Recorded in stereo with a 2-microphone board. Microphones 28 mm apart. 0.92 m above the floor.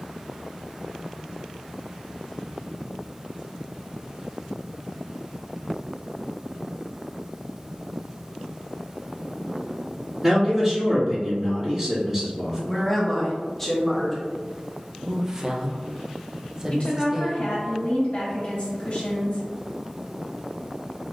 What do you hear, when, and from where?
10.2 s a man speaking: 15° right (ahead or behind), 1.9 m
12.7 s a woman speaking: 10° left (ahead or behind), 1.1 m
15.1 s a woman speaking: 20° right (ahead or behind), 0.5 m
16.7 s a woman speaking: 45° left (ahead or behind), 1.4 m